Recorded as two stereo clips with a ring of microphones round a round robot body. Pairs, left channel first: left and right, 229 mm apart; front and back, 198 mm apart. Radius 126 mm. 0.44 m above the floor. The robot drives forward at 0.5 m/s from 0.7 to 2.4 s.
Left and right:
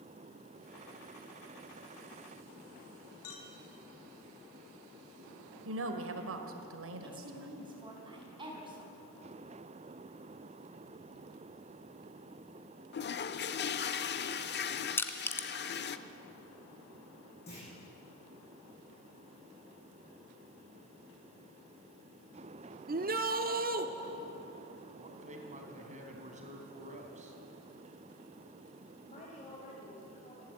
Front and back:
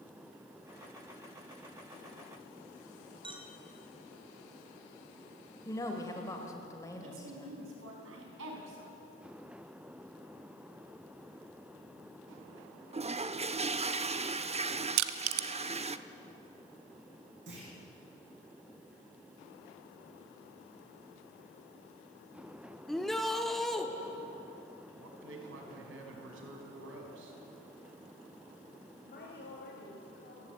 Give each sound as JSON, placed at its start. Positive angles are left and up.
{"t": 3.2, "sound": "a clink", "azimuth_deg": 115, "distance_m": 2.5}
{"t": 5.7, "sound": "a woman speaking", "azimuth_deg": -75, "distance_m": 1.9}
{"t": 7.0, "sound": "a woman speaking", "azimuth_deg": -160, "distance_m": 5.0}
{"t": 12.9, "sound": "a toilet flushing", "azimuth_deg": 125, "distance_m": 0.8}
{"t": 15.0, "sound": "crushing", "azimuth_deg": 170, "distance_m": 0.8}
{"t": 17.5, "sound": "a clunk", "azimuth_deg": 155, "distance_m": 10.0}
{"t": 22.9, "sound": "a shout", "azimuth_deg": -90, "distance_m": 1.3}
{"t": 25.0, "sound": "a man speaking", "azimuth_deg": -150, "distance_m": 3.0}
{"t": 29.1, "sound": "a woman speaking", "azimuth_deg": 30, "distance_m": 3.5}